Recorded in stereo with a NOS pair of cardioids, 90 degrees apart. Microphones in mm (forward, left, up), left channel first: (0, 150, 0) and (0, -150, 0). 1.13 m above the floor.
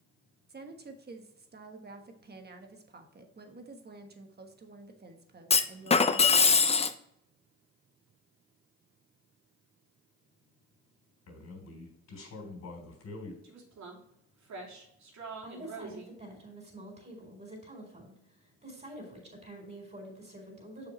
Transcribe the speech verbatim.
Santa took his stylographic pen out of his pocket, went with his lantern close to one of the fence posts, and wrote. Evidently disheartened by the failure. She was plump, fresh, strong, and rosy. By the side of the bed on a small table was a telephone, the sight of which apparently afforded the servant a little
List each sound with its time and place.
0.5 s a woman speaking: 30° right, 1.3 m
5.5 s a clunk: 20° left, 0.5 m
11.3 s a man speaking: 55° left, 3.5 m
13.4 s a woman speaking: 60° right, 2.5 m
15.4 s a woman speaking: 20° right, 4 m